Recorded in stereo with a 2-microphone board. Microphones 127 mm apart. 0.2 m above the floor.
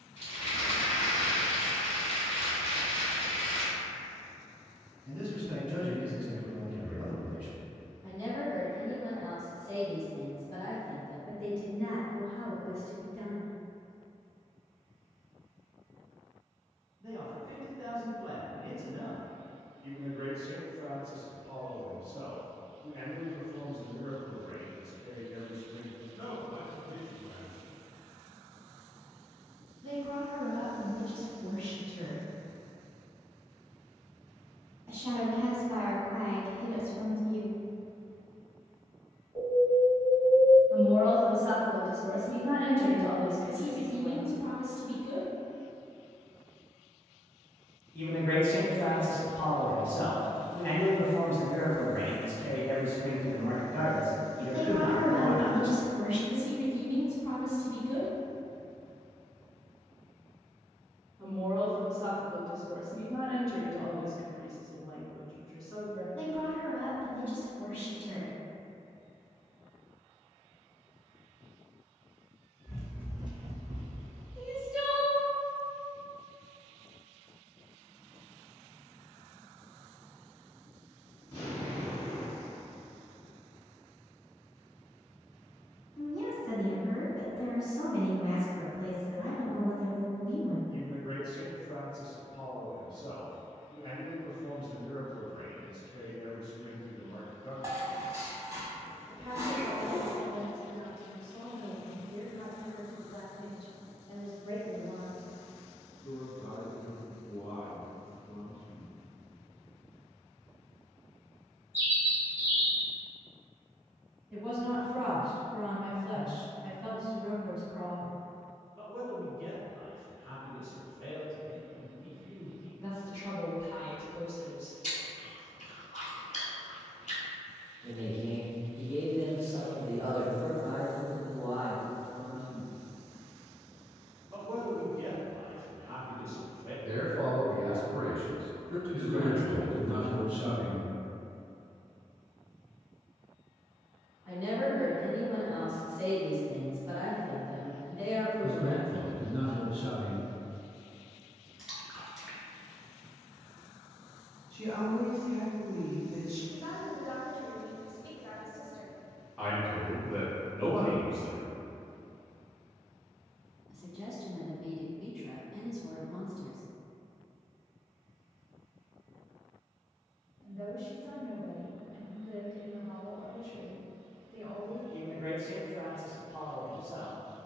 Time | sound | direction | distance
0.2 | a rattle | 50° left (ahead or behind) | 1.3 m
5.0 | a man speaking | 15° right (ahead or behind) | 1.3 m
8.0 | a woman speaking | 25° left (ahead or behind) | 1.0 m
11.3 | a woman speaking | 5° left (ahead or behind) | 1.1 m
17.0 | a man speaking | 25° right (ahead or behind) | 1.4 m
19.8 | a man speaking | 25° left (ahead or behind) | 1.3 m
26.0 | a man speaking | 35° left (ahead or behind) | 2.0 m
29.8 | a woman speaking | 40° right (ahead or behind) | 1.3 m
34.9 | a woman speaking | 20° right (ahead or behind) | 1.1 m
39.4 | an alarm | 20° right (ahead or behind) | 1.6 m
40.7 | a woman speaking | 25° right (ahead or behind) | 1.7 m
43.5 | a woman speaking | 55° left (ahead or behind) | 1.7 m
48.0 | a man speaking | 15° left (ahead or behind) | 1.0 m
54.5 | a woman speaking | 10° right (ahead or behind) | 1.4 m
56.3 | a woman speaking | 25° left (ahead or behind) | 1.3 m
61.2 | a woman speaking | 30° right (ahead or behind) | 1.7 m
66.1 | a woman speaking | 15° left (ahead or behind) | 1.4 m
72.7 | running footsteps | 5° left (ahead or behind) | 0.6 m
74.4 | crying | 5° right (ahead or behind) | 0.7 m
81.2 | an explosion | 25° left (ahead or behind) | 2.0 m
86.0 | a woman speaking | 30° right (ahead or behind) | 1.7 m
90.7 | a man speaking | 40° left (ahead or behind) | 2.0 m
97.6 | dishes clattering | 25° right (ahead or behind) | 0.7 m
99.1 | a woman speaking | 35° left (ahead or behind) | 1.8 m
106.0 | a man speaking | 30° left (ahead or behind) | 1.6 m
111.7 | a bird | 15° right (ahead or behind) | 1.5 m
114.3 | a woman speaking | 5° right (ahead or behind) | 1.2 m
118.8 | a man speaking | 20° left (ahead or behind) | 1.9 m
122.8 | a woman speaking | 20° left (ahead or behind) | 1.1 m
124.8 | chewing | 80° left | 1.1 m
127.8 | a man speaking | 20° right (ahead or behind) | 1.4 m
130.3 | a man speaking | 20° left (ahead or behind) | 1.3 m
134.3 | a man speaking | 25° right (ahead or behind) | 1.3 m
136.8 | a man speaking | 20° right (ahead or behind) | 1.4 m
138.9 | a man speaking | 10° right (ahead or behind) | 1.1 m
144.2 | a woman speaking | 15° right (ahead or behind) | 1.5 m
148.4 | a man speaking | 15° right (ahead or behind) | 1.4 m
151.6 | a splash | 5° right (ahead or behind) | 0.8 m
154.5 | a woman speaking | 30° right (ahead or behind) | 1.6 m
156.5 | a woman speaking | 25° left (ahead or behind) | 1.4 m
159.4 | a man speaking | 5° left (ahead or behind) | 1.4 m
163.7 | a woman speaking | centre (ahead or behind) | 2.0 m
170.4 | a woman speaking | 30° left (ahead or behind) | 2.0 m
174.9 | a man speaking | 20° right (ahead or behind) | 1.5 m